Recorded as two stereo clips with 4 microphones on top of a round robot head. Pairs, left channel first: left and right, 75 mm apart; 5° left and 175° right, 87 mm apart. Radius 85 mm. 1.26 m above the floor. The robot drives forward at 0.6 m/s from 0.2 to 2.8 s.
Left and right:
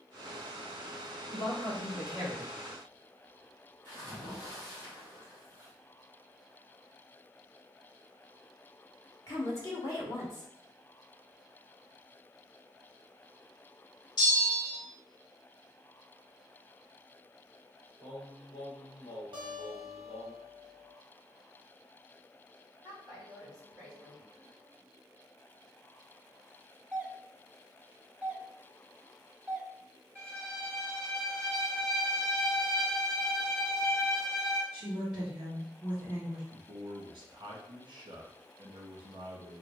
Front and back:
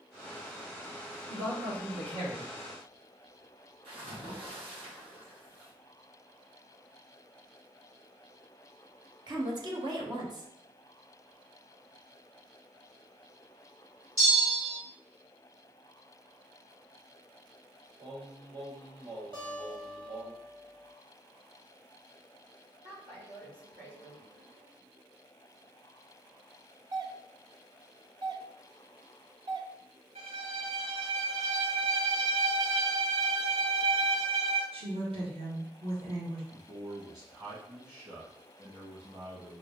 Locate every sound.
1.3 s a man speaking: 150° right, 1.9 m; by 2.5 s 155° right, 2.5 m
3.8 s a splash: 155° right, 2.5 m
9.3 s a woman speaking: 145° left, 1.3 m
14.2 s a bell: 130° left, 1.9 m
18.0 s singing: 145° left, 2 m
19.3 s a guitar: 130° right, 1.4 m
22.8 s a woman speaking: 155° right, 2.5 m
26.9 s a doorbell: 165° right, 0.6 m
30.1 s a violin: 165° left, 1.6 m
34.7 s a woman speaking: 170° right, 2 m
36.5 s a man speaking: 125° right, 1.9 m